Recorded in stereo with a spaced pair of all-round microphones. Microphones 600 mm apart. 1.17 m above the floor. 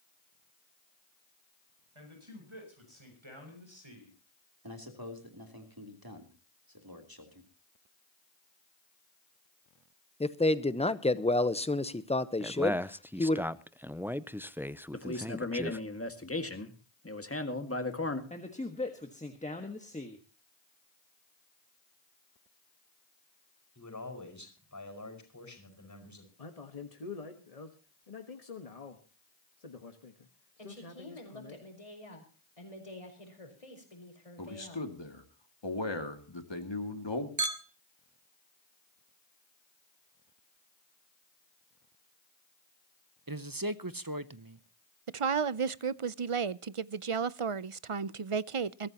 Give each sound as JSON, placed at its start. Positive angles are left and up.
{"t": 1.9, "sound": "a man speaking", "side_deg": -55, "distance_m": 8.5}
{"t": 4.6, "sound": "a man speaking", "side_deg": -35, "distance_m": 3.0}
{"t": 10.2, "sound": "a man speaking", "side_deg": 10, "distance_m": 0.8}
{"t": 12.4, "sound": "a man speaking", "side_deg": -5, "distance_m": 0.6}
{"t": 14.9, "sound": "a man speaking", "side_deg": 20, "distance_m": 1.9}
{"t": 18.3, "sound": "a man speaking", "side_deg": 10, "distance_m": 1.5}
{"t": 23.8, "sound": "a man speaking", "side_deg": 30, "distance_m": 5.5}
{"t": 26.4, "sound": "a man speaking", "side_deg": 80, "distance_m": 1.5}
{"t": 30.6, "sound": "a woman speaking", "side_deg": 65, "distance_m": 5.0}
{"t": 34.4, "sound": "a man speaking", "side_deg": 45, "distance_m": 2.5}
{"t": 37.4, "sound": "a clink", "side_deg": -30, "distance_m": 1.3}
{"t": 43.3, "sound": "a man speaking", "side_deg": -35, "distance_m": 0.9}
{"t": 45.1, "sound": "a woman speaking", "side_deg": -60, "distance_m": 0.6}